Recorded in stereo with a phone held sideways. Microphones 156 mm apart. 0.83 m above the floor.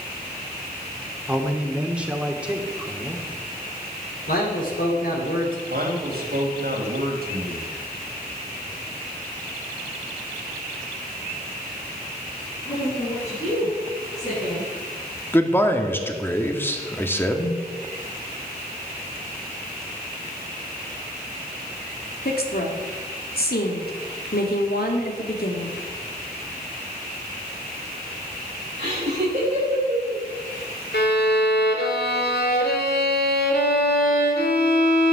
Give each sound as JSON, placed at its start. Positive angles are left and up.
{"t": 1.3, "sound": "a man speaking", "side_deg": -5, "distance_m": 2.5}
{"t": 4.3, "sound": "a man speaking", "side_deg": 65, "distance_m": 3.0}
{"t": 5.7, "sound": "a man speaking", "side_deg": -65, "distance_m": 4.0}
{"t": 12.7, "sound": "a woman speaking", "side_deg": 40, "distance_m": 9.0}
{"t": 15.3, "sound": "a man speaking", "side_deg": 15, "distance_m": 1.9}
{"t": 22.2, "sound": "a woman speaking", "side_deg": 70, "distance_m": 2.5}
{"t": 28.8, "sound": "laughter", "side_deg": -50, "distance_m": 4.5}
{"t": 30.9, "sound": "a violin", "side_deg": 80, "distance_m": 2.5}